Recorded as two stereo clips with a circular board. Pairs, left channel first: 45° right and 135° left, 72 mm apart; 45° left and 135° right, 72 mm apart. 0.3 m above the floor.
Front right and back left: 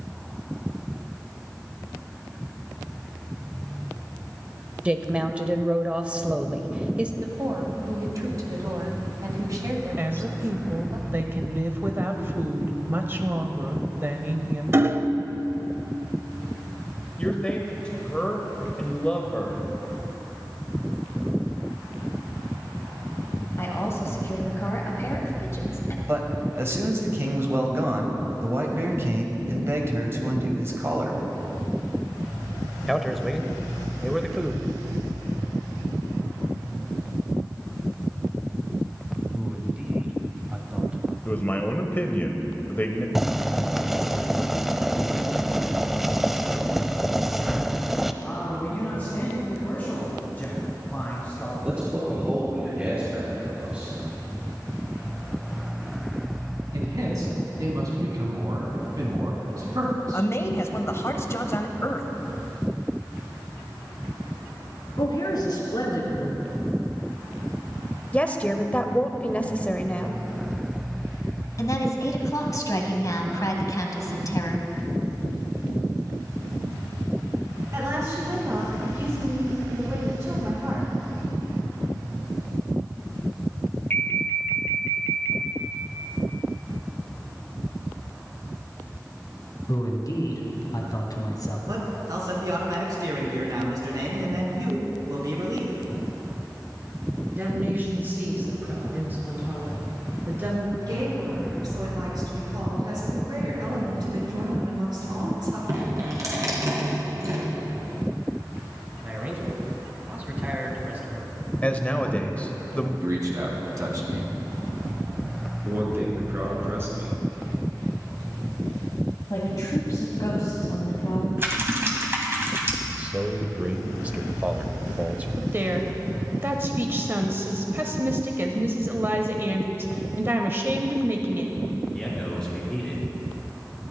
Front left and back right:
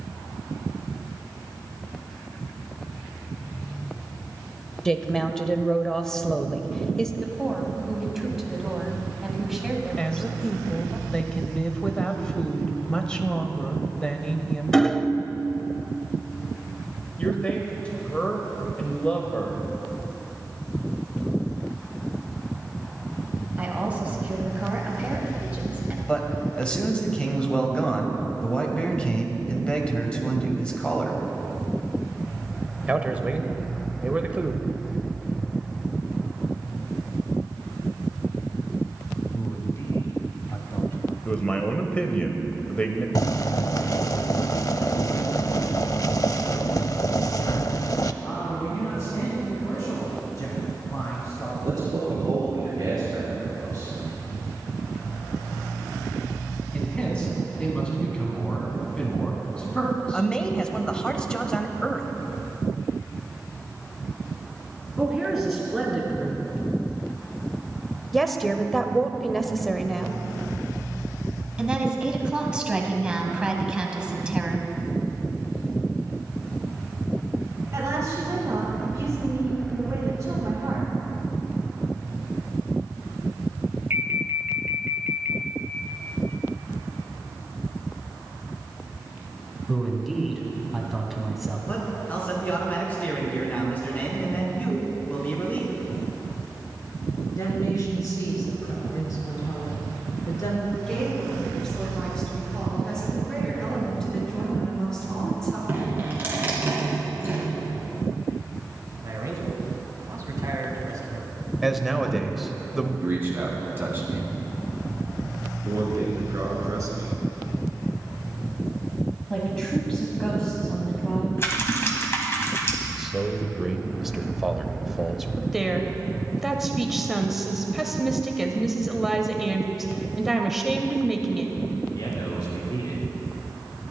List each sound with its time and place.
4.8 s a woman speaking: 110° left, 0.9 m
7.2 s a woman speaking: 140° left, 2.5 m
10.0 s a woman speaking: 110° left, 1.0 m
14.7 s hammering: 125° left, 0.5 m
17.2 s a man speaking: straight ahead, 1.2 m
23.6 s a woman speaking: 75° right, 1.9 m
26.1 s a man speaking: 110° left, 1.8 m
32.9 s a man speaking: 140° right, 0.9 m
39.3 s a man speaking: 70° left, 1.4 m
41.2 s a man speaking: 10° right, 1.0 m
43.1 s boiling: 50° left, 0.5 m
48.2 s a man speaking: 15° left, 2.5 m
51.6 s a man speaking: 165° right, 5 m
56.7 s a man speaking: 120° left, 3 m
60.1 s a man speaking: 25° right, 1.1 m
65.0 s a woman speaking: 45° right, 3 m
68.1 s a woman speaking: 40° right, 0.9 m
71.6 s a woman speaking: 60° right, 1.9 m
77.7 s a woman speaking: straight behind, 6 m
83.9 s an alarm: 90° right, 1.0 m
89.7 s a man speaking: 50° right, 2.5 m
91.7 s a man speaking: 110° left, 4 m
97.4 s a woman speaking: 75° left, 4 m
100.8 s a woman speaking: 125° left, 5 m
105.7 s dripping: 165° left, 4 m
109.0 s a man speaking: 165° right, 3 m
111.6 s a man speaking: 55° right, 1.0 m
113.0 s a man speaking: 170° left, 3 m
115.7 s a man speaking: 170° right, 3 m
119.3 s a woman speaking: 30° right, 1.8 m
121.4 s typing on a keyboard: 90° left, 2 m
122.9 s a man speaking: 150° left, 0.9 m
125.4 s a woman speaking: 140° left, 1.1 m
131.9 s a man speaking: 35° left, 4.5 m